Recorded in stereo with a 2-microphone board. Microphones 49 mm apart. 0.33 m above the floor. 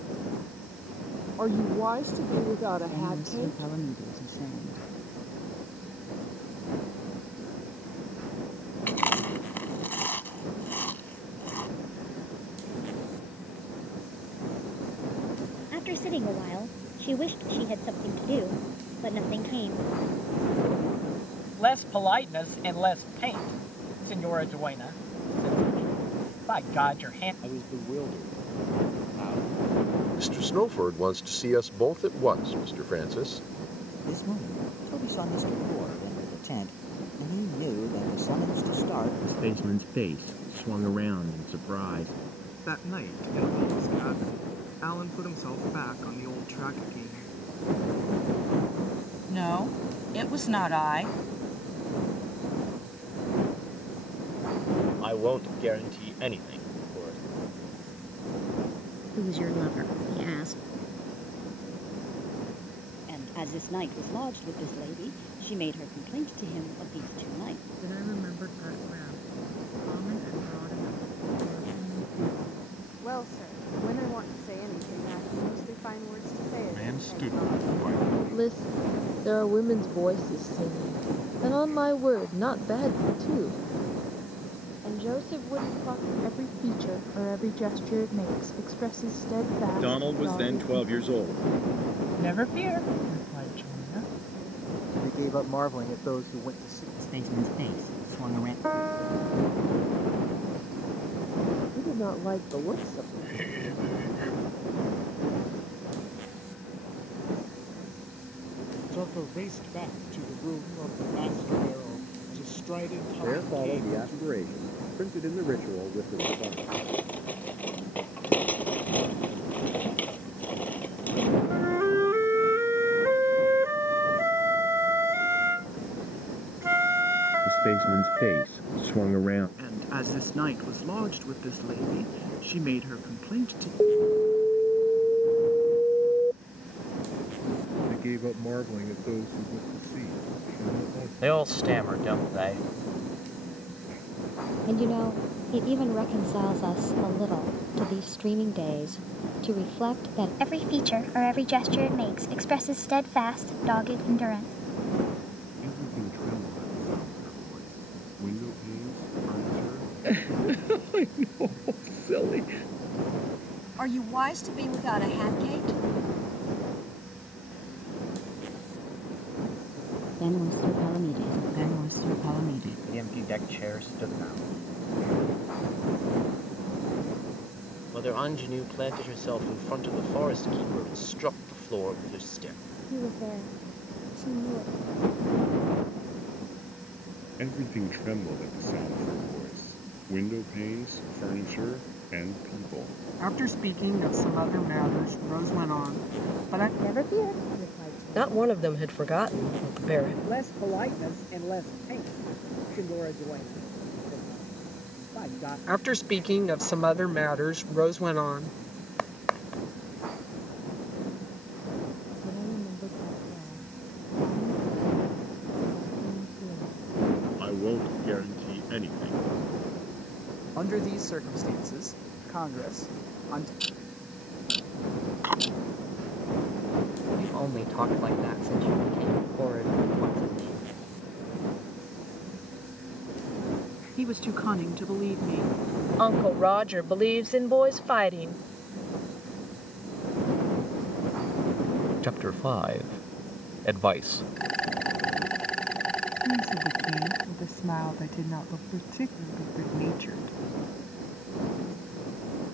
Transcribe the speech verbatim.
Are you wise to be without a hat, Kate? Palamedes is saying. After sitting a while, she wished she had something to do, but nothing came. Less politeness and less paint, Senora Duena. By God, your hand... I was bewildered. Mister Snowford wants to see us both at once, Mister Francis. This moment, Toby saw Mister Ford enter the tent, and he knew that the summons to start... The spaceman's face swung around in surprise. That night, in Ollie's cabin, Alan put himself back on the old track again. No, it was not I. I won't guarantee anything, Ford. Who was your lover? He asked. And as this knight was lodged with this lady, she made her complaint to him of these two knights. Then I remembered that ram, common and broad enough. Well, sir, when I want to say anything, I have mostly fine words to say it. Ram stood quietly. Listen, there are women's voices singing, and on my word, not badly, too. And Joseph wouldn't fuck every feature or every gesture it makes expresses steadfast. Donald was then twelve years old. Never fear, replied Joanna. And they gave up marveling at those who went to see. The spaceman's face swung around. He did not like the looks of them. Tucker raced back to the room of the Master Arrow to stride in time. There followed the aspiration, printed in the ritual with the response. The spaceman's face swung around. And as this knight was lodged with this lady, she made her complaint to... They gave up marveling at those who went to see. They all stammer, don't they? And you know, it even reconciles us a little to these streaming days, to reflect that every feature or every gesture it makes expresses steadfast, dogged endurance. Everything trembled at the sound of her voice. Window panes, furniture... I know, silly. Are you wise to be without a hat, Kate? Then was Sir Palamedes. Then was Sir Palamedes. The empty deck chair stood around. Mother Ingenue planted herself in front of the forest keeper and struck the floor with her stick. He was there. She knew it. Everything trembled at the sound of her voice. Window panes, furniture, and people. After speaking of some other matters, Rose went on. But I never feared. Not one of them had forgotten what the bear had. Less politeness and less paint, Senora Duena. By God. After speaking of some other matters, Rose went on. I won't guarantee anything. Under these circumstances, Congress, on You've only talked like that since you became horrid once a week. He was too cunning to believe me. Uncle Roger believes in boys fighting. Chapter five. Advice. Please, said the king, with a smile that did not look particularly good-natured.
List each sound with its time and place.
1.4 s a woman speaking: 50° right (ahead or behind)
2.9 s a woman speaking: 80° left
8.9 s chewing: 45° left (ahead or behind)
15.7 s a woman speaking: 45° left (ahead or behind)
21.6 s a man speaking: 35° left (ahead or behind)
27.4 s a man speaking: 20° left (ahead or behind)
30.1 s a man speaking: 5° right (ahead or behind)
34.1 s a man speaking: 75° left (ahead or behind)
39.2 s a man speaking: 40° right (ahead or behind)
42.7 s a woman speaking: 60° left (ahead or behind)
49.3 s a woman speaking: 10° left (ahead or behind)
55.0 s a man speaking: 20° right (ahead or behind)
59.2 s a woman speaking: 15° right (ahead or behind)
63.1 s a woman speaking: 40° left (ahead or behind)
67.8 s a woman speaking: 65° right (ahead or behind)
73.0 s a woman speaking: 75° left (ahead or behind)
76.7 s a man speaking: 25° left (ahead or behind)
78.2 s a woman speaking: 10° left (ahead or behind)
84.8 s a woman speaking: 25° right (ahead or behind)
86.2 s a woman speaking: 20° left (ahead or behind)
89.8 s a man speaking: 25° right (ahead or behind)
92.2 s a woman speaking: 30° left (ahead or behind)
95.0 s a man speaking: 85° left
97.0 s a man speaking: 55° right (ahead or behind)
98.6 s a piano: 35° right (ahead or behind)
101.8 s a woman speaking: 60° left (ahead or behind)
103.2 s laughter: 25° left (ahead or behind)
108.9 s a man speaking: 15° left (ahead or behind)
113.2 s a man speaking: 65° right (ahead or behind)
116.2 s a drawer: 35° left (ahead or behind)
121.5 s a flute: 65° right (ahead or behind)
127.5 s a man speaking: 35° left (ahead or behind)
129.6 s a woman speaking: 45° right (ahead or behind)
133.8 s an alarm: 35° left (ahead or behind)
137.8 s a man speaking: 60° right (ahead or behind)
141.2 s a man speaking: 20° right (ahead or behind)
144.7 s a woman speaking: 20° right (ahead or behind)
150.4 s a woman speaking: 20° right (ahead or behind)
155.6 s a man speaking: 50° right (ahead or behind)
160.0 s a giggle: 40° right (ahead or behind)
163.8 s a woman speaking: centre (ahead or behind)
170.2 s a woman speaking: 35° left (ahead or behind)
171.5 s a woman speaking: 45° right (ahead or behind)
172.9 s a man speaking: 45° left (ahead or behind)
177.9 s a woman speaking: 20° left (ahead or behind)
182.9 s a woman speaking: 15° right (ahead or behind)
187.4 s a man speaking: 45° right (ahead or behind)
193.2 s a woman speaking: 60° right (ahead or behind)
196.8 s a woman speaking: 80° left
198.2 s a woman speaking: 5° right (ahead or behind)
200.2 s a man speaking: 80° left
205.7 s a woman speaking: 5° right (ahead or behind)
209.0 s a crack: 15° left (ahead or behind)
212.2 s a woman speaking: 75° left (ahead or behind)
217.4 s a man speaking: 30° right (ahead or behind)
220.6 s a man speaking: 10° right (ahead or behind)
223.6 s ticking: 10° left (ahead or behind)
225.2 s a camera shutter: 55° right (ahead or behind)
227.2 s a man speaking: 20° right (ahead or behind)
234.0 s a woman speaking: 30° right (ahead or behind)
236.0 s a woman speaking: 25° right (ahead or behind)
242.0 s a man speaking: 40° right (ahead or behind)
244.4 s a rattle: 20° left (ahead or behind)
246.2 s a woman speaking: 60° left (ahead or behind)